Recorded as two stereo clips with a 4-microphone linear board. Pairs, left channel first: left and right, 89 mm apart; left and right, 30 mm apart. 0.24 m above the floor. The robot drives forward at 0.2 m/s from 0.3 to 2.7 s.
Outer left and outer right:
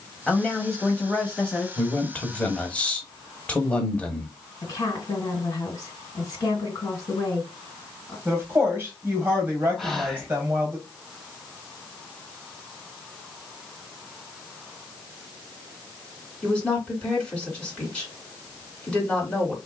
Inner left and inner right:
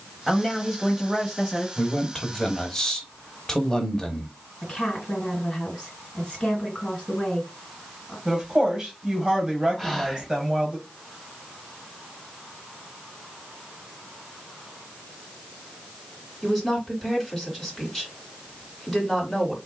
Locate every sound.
0.3 s a man speaking: 10° left (ahead or behind), 1.0 m
1.8 s a man speaking: 15° left (ahead or behind), 1.0 m
4.6 s a woman speaking: 35° left (ahead or behind), 2.5 m
8.2 s a woman speaking: 25° right (ahead or behind), 1.7 m
9.8 s whispering: 5° left (ahead or behind), 1.1 m
16.4 s a woman speaking: 10° left (ahead or behind), 2.5 m